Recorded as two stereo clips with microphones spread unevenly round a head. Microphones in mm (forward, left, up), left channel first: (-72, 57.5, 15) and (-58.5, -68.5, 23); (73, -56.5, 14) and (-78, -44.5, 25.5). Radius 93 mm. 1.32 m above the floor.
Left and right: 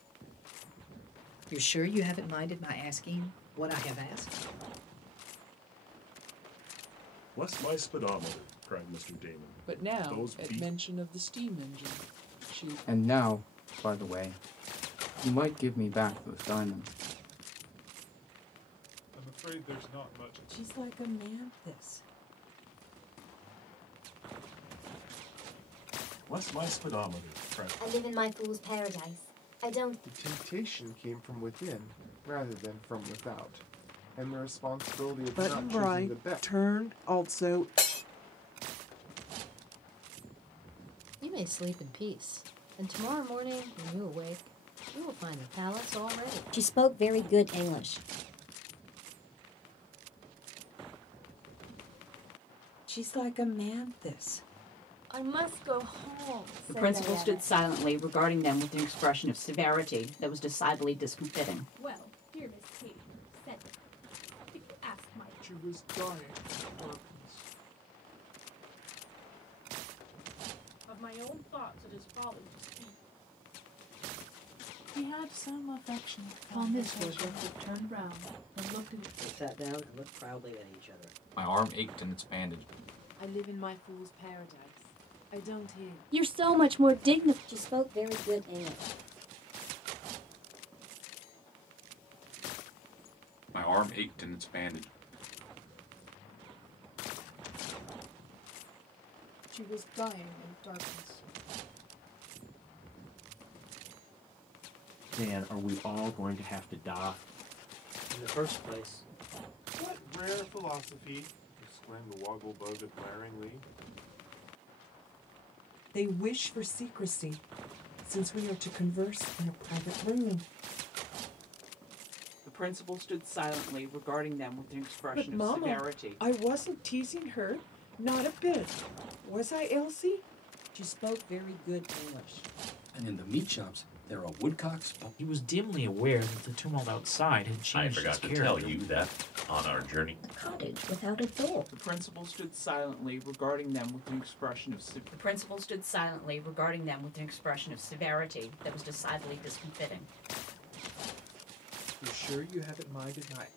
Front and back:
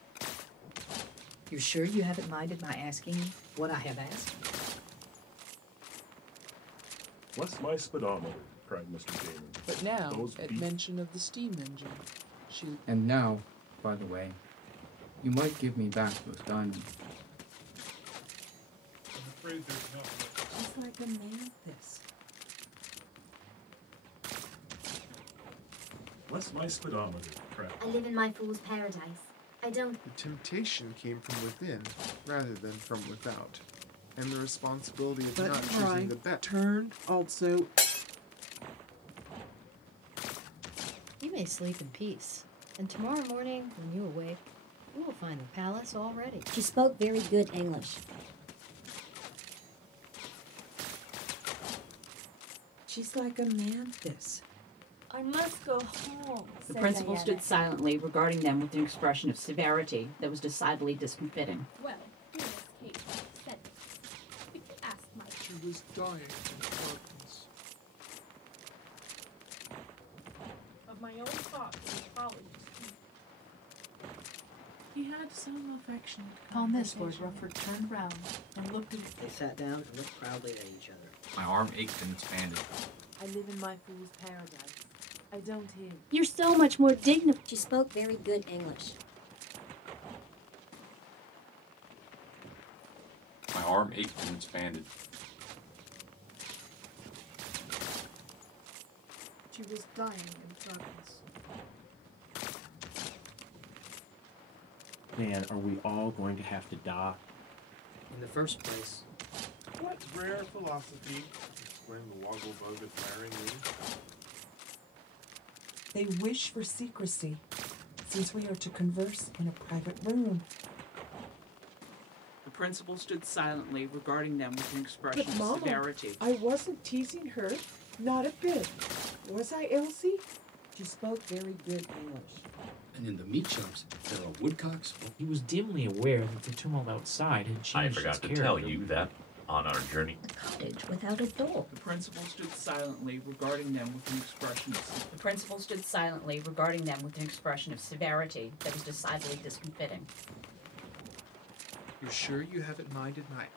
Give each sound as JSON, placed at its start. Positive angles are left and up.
{"t": 1.5, "sound": "a man speaking", "azimuth_deg": 135, "distance_m": 0.6}
{"t": 7.4, "sound": "a man speaking", "azimuth_deg": 75, "distance_m": 0.6}
{"t": 9.7, "sound": "a woman speaking", "azimuth_deg": -125, "distance_m": 0.6}
{"t": 12.9, "sound": "a man speaking", "azimuth_deg": 160, "distance_m": 1.0}
{"t": 19.2, "sound": "a man speaking", "azimuth_deg": 140, "distance_m": 1.4}
{"t": 20.5, "sound": "a woman speaking", "azimuth_deg": 145, "distance_m": 1.7}
{"t": 26.3, "sound": "a man speaking", "azimuth_deg": 155, "distance_m": 1.8}
{"t": 27.8, "sound": "a woman speaking", "azimuth_deg": 155, "distance_m": 1.6}
{"t": 30.1, "sound": "a man speaking", "azimuth_deg": 15, "distance_m": 0.5}
{"t": 35.4, "sound": "a woman speaking", "azimuth_deg": 165, "distance_m": 0.8}
{"t": 37.8, "sound": "breaking glass", "azimuth_deg": 35, "distance_m": 1.3}
{"t": 41.2, "sound": "a woman speaking", "azimuth_deg": -140, "distance_m": 0.8}
{"t": 46.5, "sound": "a woman speaking", "azimuth_deg": 125, "distance_m": 0.6}
{"t": 52.9, "sound": "a woman speaking", "azimuth_deg": 140, "distance_m": 1.2}
{"t": 55.1, "sound": "a woman speaking", "azimuth_deg": -140, "distance_m": 0.9}
{"t": 56.7, "sound": "a woman speaking", "azimuth_deg": 125, "distance_m": 0.7}
{"t": 61.8, "sound": "a woman speaking", "azimuth_deg": 45, "distance_m": 0.9}
{"t": 65.4, "sound": "a woman speaking", "azimuth_deg": 20, "distance_m": 1.0}
{"t": 70.9, "sound": "a woman speaking", "azimuth_deg": 75, "distance_m": 1.2}
{"t": 75.0, "sound": "a woman speaking", "azimuth_deg": 150, "distance_m": 1.8}
{"t": 76.5, "sound": "a woman speaking", "azimuth_deg": -30, "distance_m": 0.9}
{"t": 79.2, "sound": "a man speaking", "azimuth_deg": -5, "distance_m": 0.9}
{"t": 81.4, "sound": "a man speaking", "azimuth_deg": 145, "distance_m": 1.8}
{"t": 83.2, "sound": "a woman speaking", "azimuth_deg": 70, "distance_m": 0.7}
{"t": 86.1, "sound": "a woman speaking", "azimuth_deg": -135, "distance_m": 0.5}
{"t": 87.5, "sound": "a woman speaking", "azimuth_deg": -15, "distance_m": 0.7}
{"t": 93.5, "sound": "a man speaking", "azimuth_deg": 60, "distance_m": 0.9}
{"t": 99.5, "sound": "a woman speaking", "azimuth_deg": 150, "distance_m": 1.8}
{"t": 105.2, "sound": "a man speaking", "azimuth_deg": 20, "distance_m": 0.6}
{"t": 108.1, "sound": "a man speaking", "azimuth_deg": 15, "distance_m": 0.9}
{"t": 109.8, "sound": "a man speaking", "azimuth_deg": 145, "distance_m": 1.6}
{"t": 115.9, "sound": "a woman speaking", "azimuth_deg": 60, "distance_m": 1.3}
{"t": 122.5, "sound": "a woman speaking", "azimuth_deg": 15, "distance_m": 0.8}
{"t": 125.2, "sound": "a woman speaking", "azimuth_deg": 125, "distance_m": 0.7}
{"t": 130.8, "sound": "a woman speaking", "azimuth_deg": 95, "distance_m": 0.7}
{"t": 132.9, "sound": "a man speaking", "azimuth_deg": 165, "distance_m": 1.5}
{"t": 135.2, "sound": "a man speaking", "azimuth_deg": 120, "distance_m": 1.0}
{"t": 137.7, "sound": "a man speaking", "azimuth_deg": 70, "distance_m": 1.3}
{"t": 140.2, "sound": "a woman speaking", "azimuth_deg": 130, "distance_m": 1.4}
{"t": 141.7, "sound": "a woman speaking", "azimuth_deg": 150, "distance_m": 1.0}
{"t": 145.1, "sound": "a woman speaking", "azimuth_deg": 60, "distance_m": 1.4}
{"t": 152.0, "sound": "a man speaking", "azimuth_deg": -10, "distance_m": 0.7}